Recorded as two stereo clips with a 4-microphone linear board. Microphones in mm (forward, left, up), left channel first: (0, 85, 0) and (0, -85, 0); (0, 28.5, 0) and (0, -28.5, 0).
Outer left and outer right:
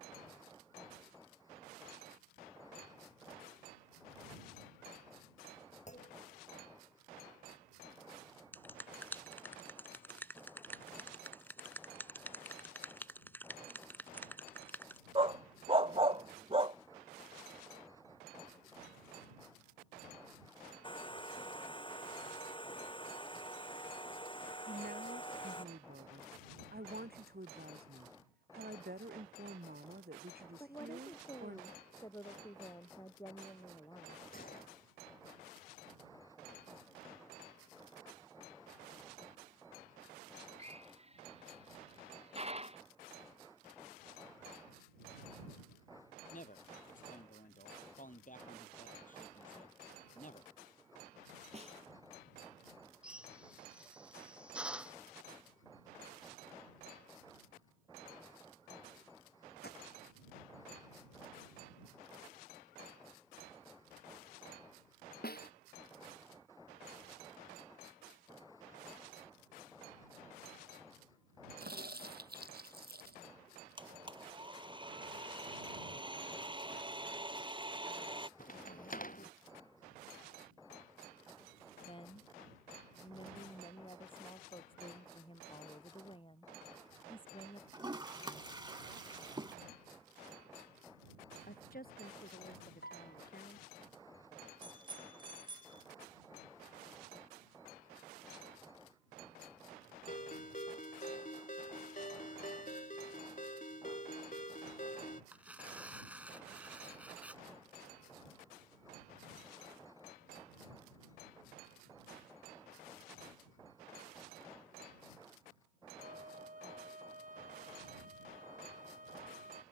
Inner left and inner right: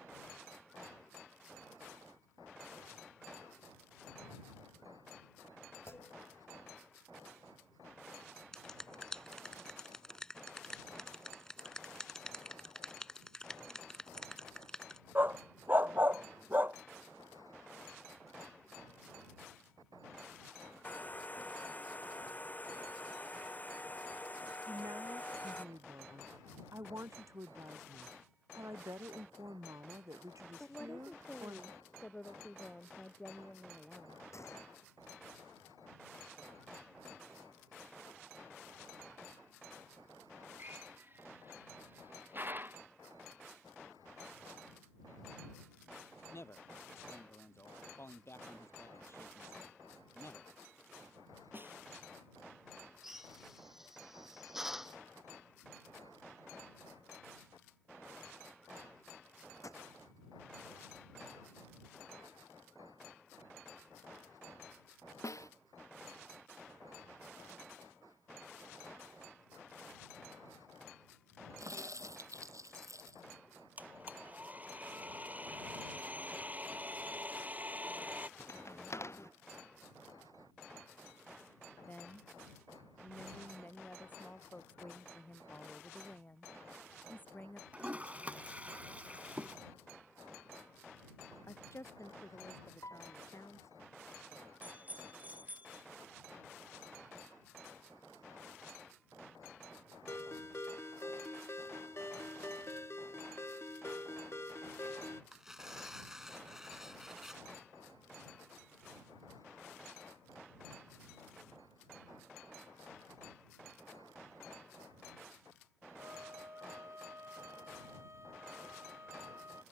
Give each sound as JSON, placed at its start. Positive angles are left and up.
{"t": 5.9, "sound": "a clunk", "side_deg": 45}
{"t": 8.5, "sound": "a finger snap", "side_deg": 10}
{"t": 15.2, "sound": "a dog barking", "side_deg": -35}
{"t": 20.8, "sound": "a hair dryer", "side_deg": 30}
{"t": 24.6, "sound": "a woman speaking", "side_deg": -75}
{"t": 30.6, "sound": "a woman speaking", "side_deg": 20}
{"t": 34.3, "sound": "a gunshot", "side_deg": 65}
{"t": 40.6, "sound": "a drill", "side_deg": -40}
{"t": 46.3, "sound": "a man speaking", "side_deg": 55}
{"t": 51.5, "sound": "a snare drum", "side_deg": -40}
{"t": 53.0, "sound": "a drill", "side_deg": -5}
{"t": 59.6, "sound": "a gunshot", "side_deg": 80}
{"t": 65.2, "sound": "a snare drum", "side_deg": 70}
{"t": 71.6, "sound": "a crack", "side_deg": -80}
{"t": 73.8, "sound": "a blender", "side_deg": -30}
{"t": 78.4, "sound": "a crack", "side_deg": 55}
{"t": 81.8, "sound": "a woman speaking", "side_deg": 35}
{"t": 87.7, "sound": "a toilet flushing", "side_deg": -30}
{"t": 91.5, "sound": "a woman speaking", "side_deg": 65}
{"t": 92.8, "sound": "a piano", "side_deg": 80}
{"t": 94.6, "sound": "a bicycle bell", "side_deg": -30}
{"t": 100.1, "sound": "a ringtone", "side_deg": 55}
{"t": 105.3, "sound": "tearing paper", "side_deg": -10}
{"t": 116.0, "sound": "a flute", "side_deg": -55}